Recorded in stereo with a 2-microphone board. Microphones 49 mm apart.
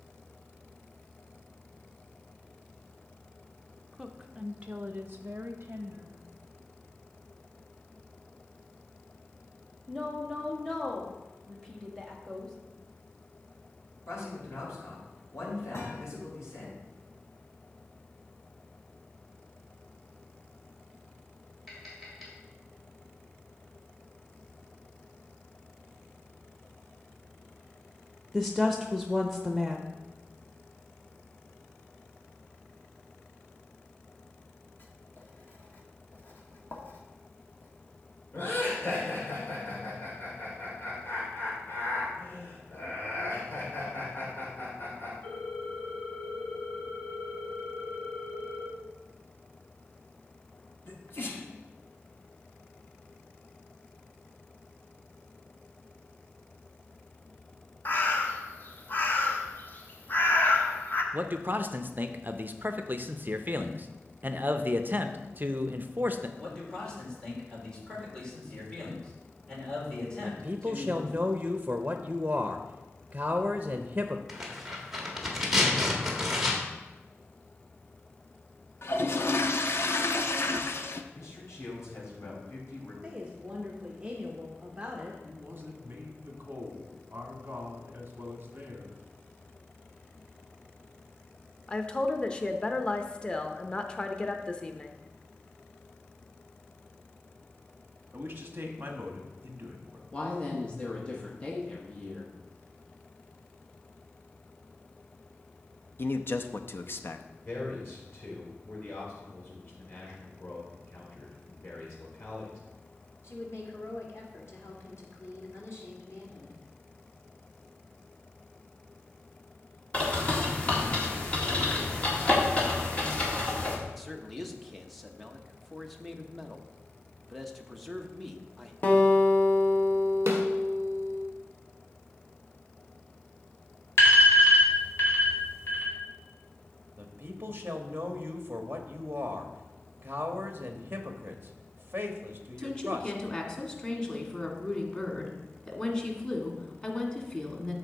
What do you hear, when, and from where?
3.9 s a woman speaking: 5° left (ahead or behind), 0.6 m; by 6.2 s 55° right (ahead or behind), 1.1 m
9.9 s a woman speaking: 10° left (ahead or behind), 1.7 m
14.1 s a man speaking: 70° left (ahead or behind), 4.5 m
15.7 s a thud: 65° left (ahead or behind), 2.5 m
21.7 s tapping: centre (ahead or behind), 2.5 m
28.3 s a woman speaking: 5° left (ahead or behind), 0.7 m
34.8 s writing: 45° left (ahead or behind), 1.7 m
38.3 s laughter: 45° left (ahead or behind), 2.5 m
45.2 s a ringtone: 75° left (ahead or behind), 4.5 m
50.9 s a sneeze: 55° left (ahead or behind), 1.6 m
57.9 s a bird: 40° left (ahead or behind), 1.0 m
61.1 s a man speaking: 40° right (ahead or behind), 0.5 m
66.4 s a man speaking: 15° left (ahead or behind), 3.5 m
70.2 s a man speaking: 25° right (ahead or behind), 0.5 m
74.3 s tearing paper: 5° right (ahead or behind), 1.5 m
78.8 s a toilet flushing: 55° left (ahead or behind), 0.6 m
81.1 s a man speaking: 70° left (ahead or behind), 4 m
83.0 s a woman speaking: 25° right (ahead or behind), 0.9 m
85.2 s a man speaking: 45° right (ahead or behind), 1.9 m
91.7 s a woman speaking: 20° left (ahead or behind), 0.8 m
98.1 s a man speaking: 45° right (ahead or behind), 1.5 m
100.1 s a woman speaking: 25° left (ahead or behind), 1.3 m
106.0 s a man speaking: 50° left (ahead or behind), 0.7 m
107.4 s a man speaking: 50° left (ahead or behind), 3.5 m
113.2 s a woman speaking: 70° left (ahead or behind), 2 m
119.9 s a bird: 30° left (ahead or behind), 1.8 m
124.0 s a man speaking: centre (ahead or behind), 0.9 m
128.8 s a guitar: 35° left (ahead or behind), 1.1 m
130.3 s a snare drum: 55° right (ahead or behind), 1.3 m
134.0 s an alarm: 60° left (ahead or behind), 2.5 m
137.0 s a man speaking: 45° right (ahead or behind), 1.1 m
142.6 s a woman speaking: 25° left (ahead or behind), 1.9 m